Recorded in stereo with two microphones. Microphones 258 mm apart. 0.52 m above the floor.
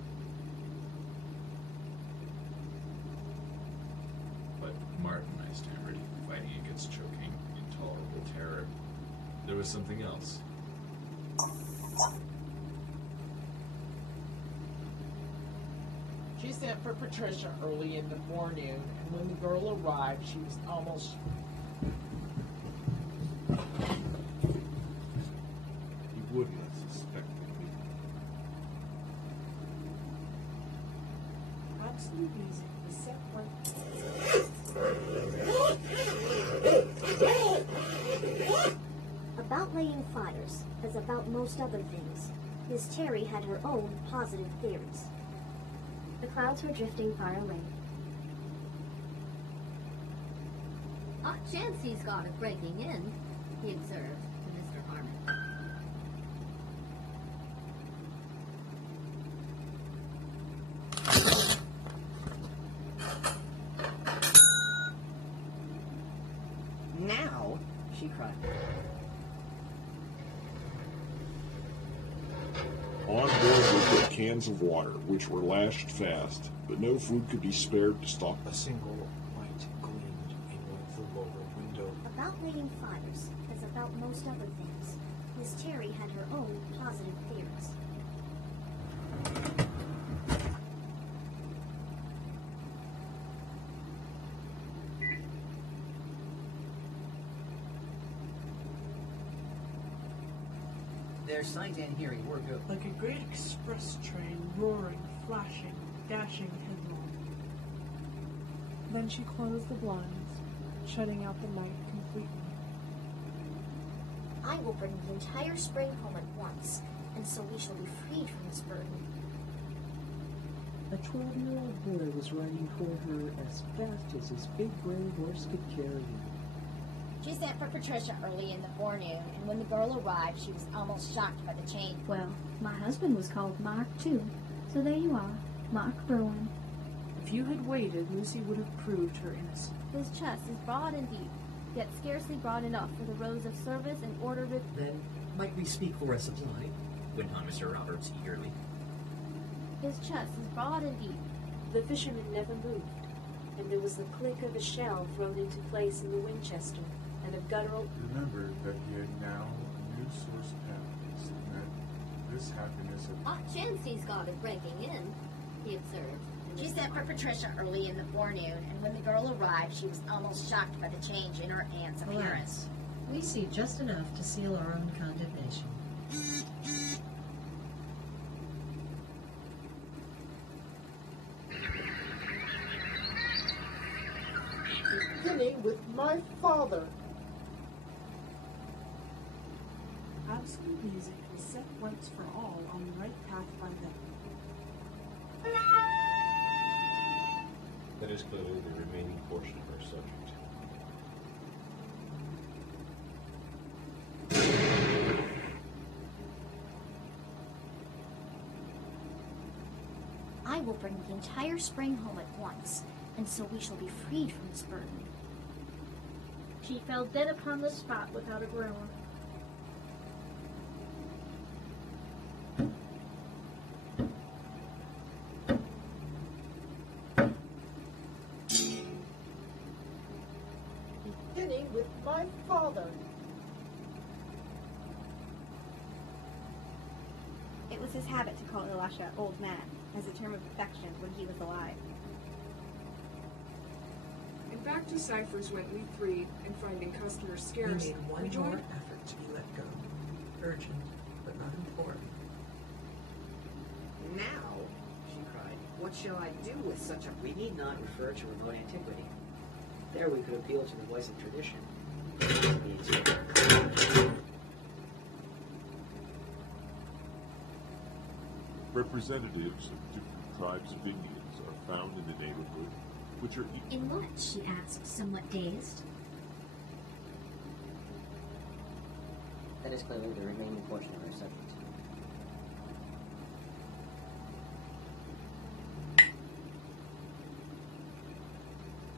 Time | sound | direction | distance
4.6 | a man speaking | 45° right (ahead or behind) | 2.5 m
11.4 | knocking | 35° left (ahead or behind) | 0.7 m
16.4 | a woman speaking | 20° right (ahead or behind) | 1.2 m
21.2 | running footsteps | 40° right (ahead or behind) | 1.8 m
26.1 | a man speaking | 30° right (ahead or behind) | 0.7 m
31.8 | a woman speaking | 35° right (ahead or behind) | 2 m
33.6 | a zipper | 30° right (ahead or behind) | 1.6 m
39.4 | a woman speaking | 10° left (ahead or behind) | 1.2 m
46.2 | a woman speaking | 45° right (ahead or behind) | 1.3 m
51.2 | a woman speaking | 40° right (ahead or behind) | 0.9 m
55.3 | a piano | 65° left (ahead or behind) | 0.8 m
60.9 | tearing paper | 15° right (ahead or behind) | 0.5 m
63.0 | cutlery clinking | 60° right (ahead or behind) | 1.1 m
64.3 | a buzzer | 80° right | 0.8 m
66.9 | a man speaking | 25° left (ahead or behind) | 0.7 m
68.4 | a sliding door | 35° right (ahead or behind) | 2 m
73.1 | a man speaking | 30° left (ahead or behind) | 0.8 m
78.5 | a man speaking | 20° left (ahead or behind) | 1.2 m
82.0 | a woman speaking | 30° right (ahead or behind) | 1.3 m
88.8 | a cupboard door | 10° right (ahead or behind) | 1.5 m
95.0 | a microwave | 15° left (ahead or behind) | 0.6 m
101.2 | a man speaking | 5° left (ahead or behind) | 2 m
102.7 | a woman speaking | 35° right (ahead or behind) | 1.7 m
108.9 | a woman speaking | 20° right (ahead or behind) | 0.7 m
114.4 | a woman speaking | 15° left (ahead or behind) | 1.6 m
120.9 | a woman speaking | 25° left (ahead or behind) | 0.7 m
127.2 | a woman speaking | 20° right (ahead or behind) | 0.9 m
132.1 | a woman speaking | 5° right (ahead or behind) | 1.0 m
137.2 | a woman speaking | 10° right (ahead or behind) | 0.9 m
139.9 | a woman speaking | 5° right (ahead or behind) | 0.8 m
144.7 | a man speaking | 45° right (ahead or behind) | 1.4 m
149.8 | a woman speaking | 5° right (ahead or behind) | 1.0 m
151.7 | a woman speaking | 25° left (ahead or behind) | 1.1 m
157.9 | a man speaking | 15° right (ahead or behind) | 1.4 m
163.2 | a woman speaking | 25° left (ahead or behind) | 1.1 m
166.6 | a woman speaking | 50° left (ahead or behind) | 1.0 m
172.1 | a woman speaking | 45° right (ahead or behind) | 2 m
176.1 | a phone buzzing | 5° right (ahead or behind) | 1.0 m
181.5 | a bird | 35° left (ahead or behind) | 0.7 m
184.9 | a woman speaking | 20° left (ahead or behind) | 1.4 m
190.3 | a woman speaking | 30° right (ahead or behind) | 2.5 m
195.4 | a flute | 5° right (ahead or behind) | 1.8 m
198.0 | a man speaking | 30° right (ahead or behind) | 2.5 m
204.2 | an explosion | 45° right (ahead or behind) | 2 m
210.4 | a woman speaking | centre (ahead or behind) | 1.0 m
216.6 | a woman speaking | 35° right (ahead or behind) | 1.4 m
222.6 | a thud | centre (ahead or behind) | 1.0 m
228.5 | a clunk | 40° right (ahead or behind) | 2 m
231.0 | a woman speaking | 20° right (ahead or behind) | 1.7 m
237.7 | a woman speaking | 20° left (ahead or behind) | 0.7 m
244.5 | a woman speaking | 40° right (ahead or behind) | 1.9 m
247.6 | a woman speaking | 55° right (ahead or behind) | 1.8 m
254.0 | a man speaking | 40° right (ahead or behind) | 1.7 m
257.2 | a man speaking | 45° right (ahead or behind) | 1.6 m
262.2 | a rattle | 50° left (ahead or behind) | 0.8 m
268.7 | a man speaking | 20° right (ahead or behind) | 0.6 m
273.7 | a woman speaking | 45° right (ahead or behind) | 2.5 m
279.6 | a man speaking | 15° left (ahead or behind) | 0.8 m
286.0 | tapping | 25° left (ahead or behind) | 0.6 m